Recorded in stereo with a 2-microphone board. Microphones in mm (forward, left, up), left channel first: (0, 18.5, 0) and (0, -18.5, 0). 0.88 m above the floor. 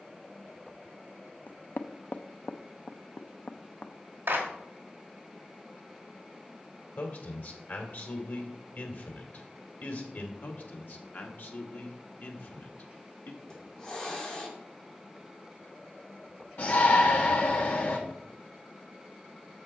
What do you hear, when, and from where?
1.5 s knocking: 45° left (ahead or behind), 0.5 m
4.3 s a clap: 70° right (ahead or behind), 1.5 m
7.0 s a man speaking: 55° left (ahead or behind), 2 m
10.4 s a man speaking: 55° left (ahead or behind), 1.4 m
13.4 s a hiss: 20° left (ahead or behind), 2.5 m
16.6 s a shout: 60° left (ahead or behind), 1.8 m